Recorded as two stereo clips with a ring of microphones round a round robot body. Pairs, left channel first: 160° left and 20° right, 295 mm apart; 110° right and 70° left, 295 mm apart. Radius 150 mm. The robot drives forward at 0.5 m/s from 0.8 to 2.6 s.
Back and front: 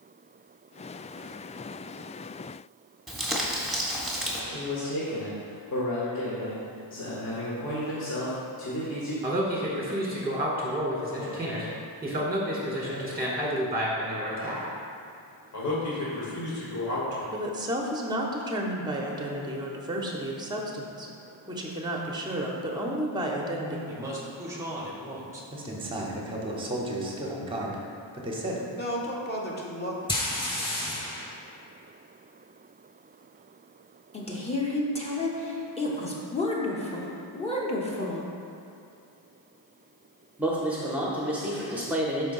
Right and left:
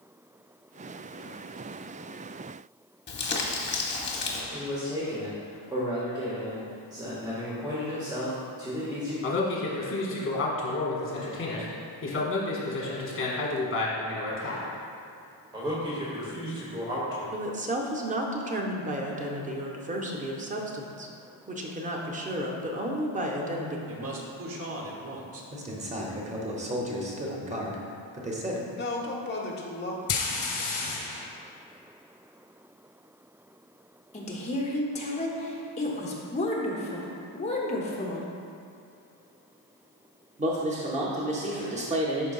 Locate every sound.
3.1 s crumpling: 110° right, 1.3 m
4.5 s a man speaking: 140° left, 1.1 m
9.2 s a man speaking: 100° right, 1.2 m
15.5 s a man speaking: 140° left, 1.6 m
17.3 s a woman speaking: 35° left, 0.8 m
23.9 s a man speaking: 55° left, 1.1 m
25.5 s a man speaking: 30° left, 1.0 m
28.8 s a woman speaking: 155° right, 1.1 m
30.1 s frying: 130° right, 2 m
34.1 s a woman speaking: 155° right, 1.1 m
40.4 s a man speaking: 55° left, 0.8 m